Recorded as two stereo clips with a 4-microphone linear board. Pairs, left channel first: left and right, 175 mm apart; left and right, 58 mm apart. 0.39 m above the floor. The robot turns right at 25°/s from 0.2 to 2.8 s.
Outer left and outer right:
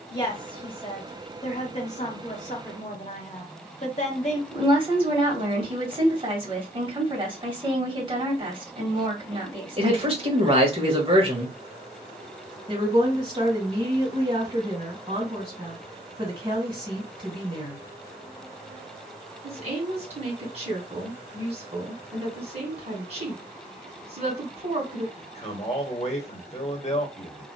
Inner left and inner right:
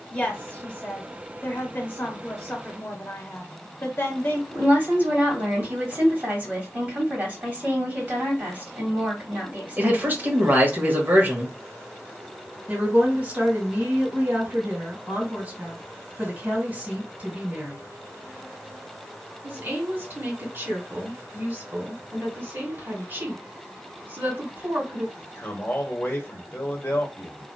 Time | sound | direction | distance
0.1 | a woman speaking | 35° left | 1.2 m
4.5 | a woman speaking | 30° right (ahead or behind) | 2.0 m
9.8 | a man speaking | 35° right (ahead or behind) | 1.6 m
12.7 | a woman speaking | 30° right (ahead or behind) | 2.5 m
19.4 | a woman speaking | 35° right (ahead or behind) | 2.5 m
25.2 | a man speaking | 40° left (ahead or behind) | 1.2 m